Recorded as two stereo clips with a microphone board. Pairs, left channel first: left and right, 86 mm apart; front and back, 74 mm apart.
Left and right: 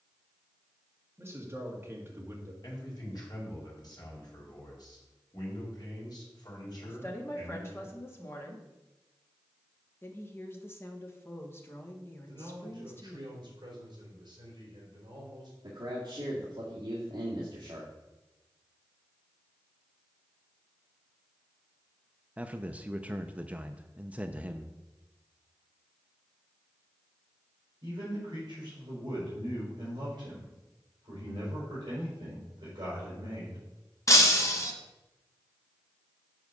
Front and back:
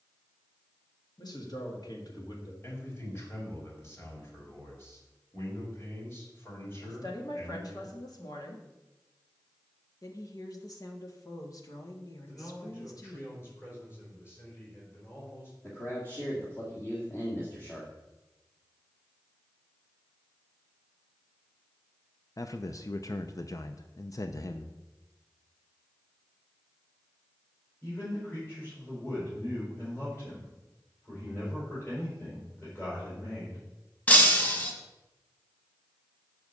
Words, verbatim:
Missus Darling came to the window. Everything trembled at the sound of her voice. Window panes, I furniture, studied my French everything. lesson this morning. Then he hears the sound of foes drawing near The and knowledge springs of to meet. Trion's presence in the vicinity had been almost. The crowd cheered the plucky youth and Mister Sharp. After this, he returned to the giant and said to him, Even the creatures of the wood knew and loved him, for he never hurt anything that God had made.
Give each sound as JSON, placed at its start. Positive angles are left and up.
{"t": 1.2, "sound": "a man speaking", "azimuth_deg": -30, "distance_m": 1.9}
{"t": 2.6, "sound": "a man speaking", "azimuth_deg": 50, "distance_m": 3.5}
{"t": 6.8, "sound": "a woman speaking", "azimuth_deg": 30, "distance_m": 1.7}
{"t": 10.0, "sound": "a woman speaking", "azimuth_deg": 30, "distance_m": 1.4}
{"t": 12.2, "sound": "a man speaking", "azimuth_deg": -55, "distance_m": 4.0}
{"t": 15.6, "sound": "a man speaking", "azimuth_deg": -55, "distance_m": 1.9}
{"t": 22.4, "sound": "a man speaking", "azimuth_deg": -20, "distance_m": 0.5}
{"t": 27.8, "sound": "a man speaking", "azimuth_deg": -60, "distance_m": 4.5}
{"t": 34.1, "sound": "breaking glass", "azimuth_deg": 60, "distance_m": 1.3}